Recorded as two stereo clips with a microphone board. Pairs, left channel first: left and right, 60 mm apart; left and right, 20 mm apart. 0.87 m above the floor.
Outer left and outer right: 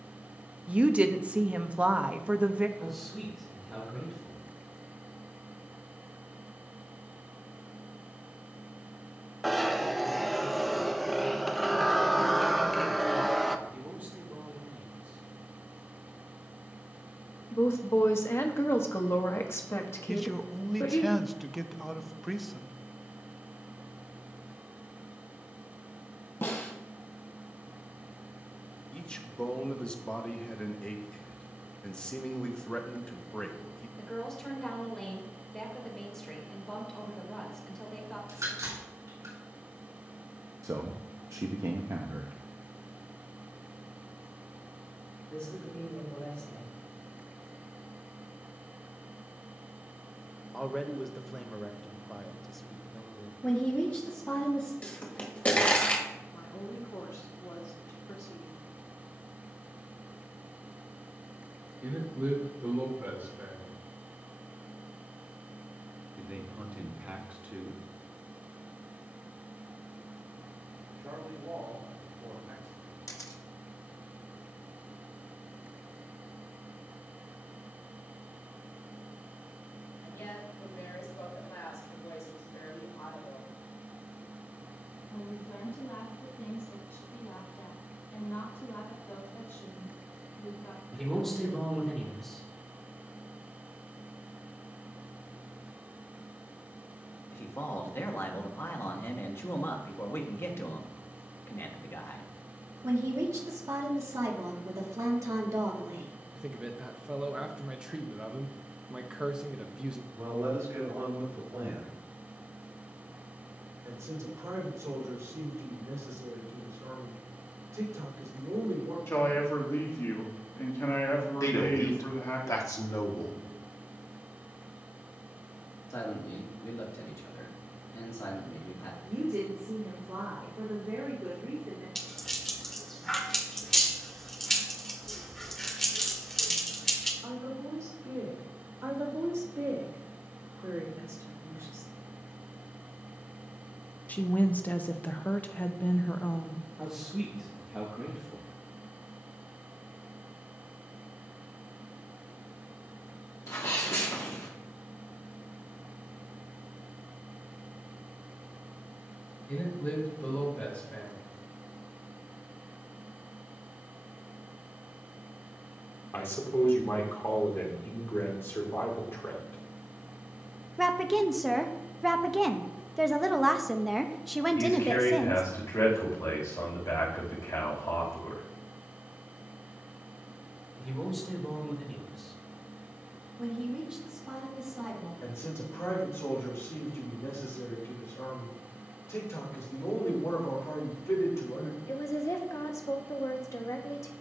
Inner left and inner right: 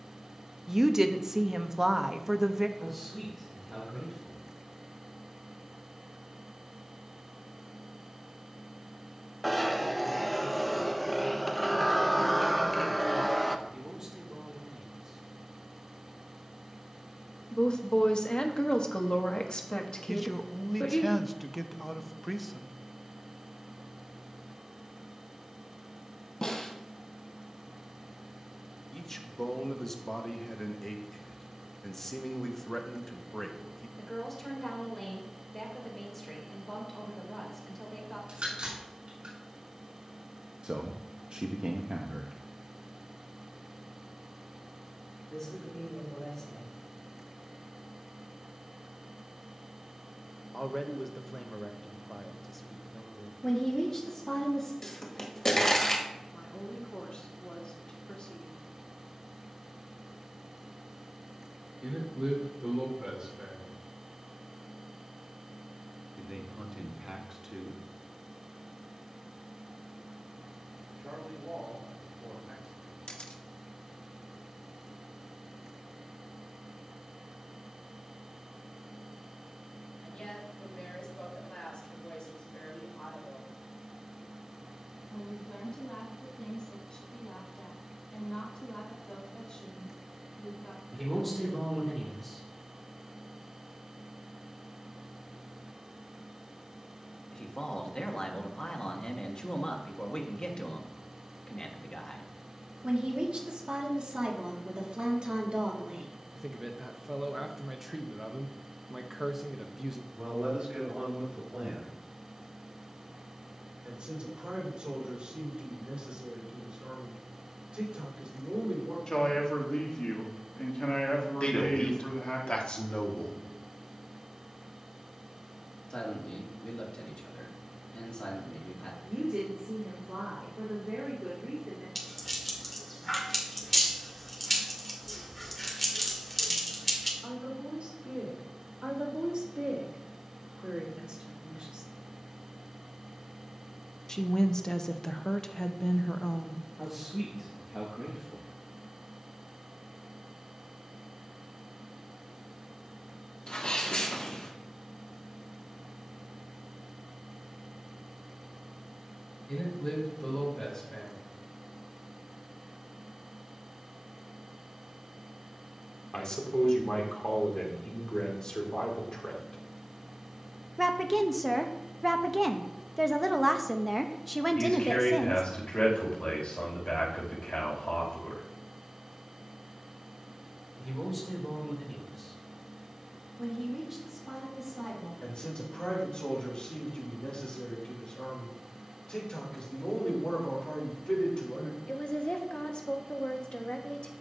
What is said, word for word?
You didn't see him fly for the very... How sweet and how grateful. Both boys and girls galore, I expect, kid. It's your only but chance you... to get out of prison. Each bone of his body had an ache in it, and seemingly threatened to break. The girls turned down the lane, back of the main street, and bumped over the ruts until they thought... So, she became a counter. Listen to me and what I say. Already was the flame erect and quiet to speak no word. When he reached the spot in the... My only course was to proceed. In it lived the Lopez family. Did they hunt in packs too? Charlie Wall and four Mexicans. And yet, when Mary spoke at last, her voice was barely audible. When we've learned to laugh at the things that should be laughed at, and not to laugh at those that shouldn't, we've got... He won't stay long with any of us. If he falls, they're liable to pile on him and chew him up before we can get to him, commanded the guy. When he reached the spot in the sidewalk where the Flanton dog lay. I think of it, that fellow, after my treatment of him, my cursing and abusing... Well, let us get on with the plan. And since a private soldier seemed to be necessary to this army, TikTok is the only one... Shall I ever leave you? And can I ever repay you for the hack? That's noble. Silently, we looked at each other, and silently we patted. You didn't see him fly for the very good reason that... Are the boys big? Are the boys big? Queried Esther anxiously. She winced as if the hurt had been her own. How sweet, how grateful. In it lived the Lopez family. I suppose you might call it an inbred survival trend. Rap again, sir. Rap again. There's a little lass in there. She went He's in a bit since. He's carried past a dreadful place on the back of the cow Hawthorne. He won't stay long with any of us. When he reached the spot on the sidewalk... And since a private soldier seemed to be necessary to this army, TikTok is the only one of our party fitted to under... It was as if God spoke the words directly to...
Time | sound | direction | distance
0.7 | a woman speaking | 25° right (ahead or behind) | 0.6 m
2.8 | a man speaking | centre (ahead or behind) | 2.5 m
9.4 | a zipper | centre (ahead or behind) | 0.5 m
13.7 | a man speaking | 35° right (ahead or behind) | 1.9 m
17.5 | a woman speaking | 50° left (ahead or behind) | 0.9 m
20.1 | a man speaking | centre (ahead or behind) | 0.6 m
26.4 | a snare drum | 45° left (ahead or behind) | 1.8 m
28.9 | a man speaking | 15° left (ahead or behind) | 0.9 m
34.0 | a woman speaking | 10° left (ahead or behind) | 2.5 m
38.3 | a crack | 85° right | 4.5 m
40.6 | a man speaking | 60° right (ahead or behind) | 0.6 m
45.3 | a man speaking | 30° left (ahead or behind) | 3.5 m
50.5 | a man speaking | 5° left (ahead or behind) | 0.7 m
53.4 | a woman speaking | 30° left (ahead or behind) | 1.4 m
54.8 | a pop | 25° left (ahead or behind) | 1.5 m
56.3 | a woman speaking | 70° left (ahead or behind) | 1.7 m
61.8 | a man speaking | 40° right (ahead or behind) | 3.5 m
66.2 | a man speaking | 25° right (ahead or behind) | 1.0 m
71.0 | a man speaking | 60° right (ahead or behind) | 3.5 m
73.1 | a camera shutter | 80° left | 0.9 m
80.0 | a woman speaking | 75° left (ahead or behind) | 3.5 m
85.1 | a woman speaking | 55° left (ahead or behind) | 2.5 m
90.9 | a man speaking | 5° left (ahead or behind) | 2.0 m
97.3 | a man speaking | 50° left (ahead or behind) | 1.2 m
102.8 | a woman speaking | 70° right (ahead or behind) | 1.6 m
106.3 | a man speaking | 15° right (ahead or behind) | 0.6 m
110.1 | a man speaking | 80° right | 4.5 m
113.8 | a man speaking | 70° right (ahead or behind) | 3 m
119.1 | a man speaking | 45° left (ahead or behind) | 1.8 m
121.4 | a man speaking | 75° left (ahead or behind) | 1.4 m
125.9 | a man speaking | 70° left (ahead or behind) | 2 m
129.0 | a woman speaking | 65° right (ahead or behind) | 2.5 m
131.9 | a rattle | 5° left (ahead or behind) | 1.8 m
137.2 | a woman speaking | 75° right (ahead or behind) | 3 m
138.8 | a woman speaking | 55° right (ahead or behind) | 1.7 m
144.1 | a woman speaking | 30° left (ahead or behind) | 0.6 m
146.8 | a man speaking | 15° right (ahead or behind) | 1.3 m
153.5 | a sneeze | 70° left (ahead or behind) | 1.7 m
159.5 | a man speaking | 35° left (ahead or behind) | 3 m
166.1 | a man speaking | 45° left (ahead or behind) | 1.9 m
170.8 | a woman speaking | centre (ahead or behind) | 0.6 m
174.6 | a man speaking | 75° left (ahead or behind) | 4.5 m
180.8 | a man speaking | centre (ahead or behind) | 2.5 m
183.4 | a woman speaking | 15° right (ahead or behind) | 2.5 m
185.2 | a man speaking | 55° left (ahead or behind) | 3 m
191.9 | a woman speaking | 65° left (ahead or behind) | 1.1 m